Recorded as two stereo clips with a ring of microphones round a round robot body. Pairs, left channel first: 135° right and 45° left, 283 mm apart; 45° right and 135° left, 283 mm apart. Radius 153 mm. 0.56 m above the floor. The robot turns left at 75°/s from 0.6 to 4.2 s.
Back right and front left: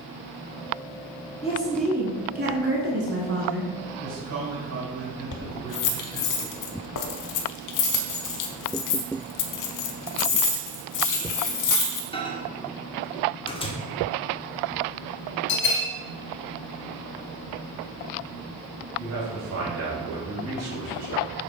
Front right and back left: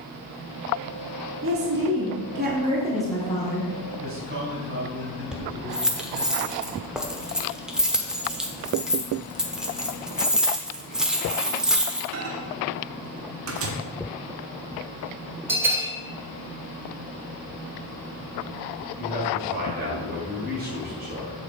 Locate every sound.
1.4 s a woman speaking: 165° left, 1.6 m; by 3.7 s 5° right, 1.6 m
4.0 s a man speaking: 100° left, 4 m; by 6.3 s 80° left, 4 m
5.3 s keys jangling: 135° right, 1.0 m
12.1 s a microwave: 155° left, 1.3 m
15.5 s a bell: 145° right, 1.9 m
19.0 s a man speaking: 75° left, 3.5 m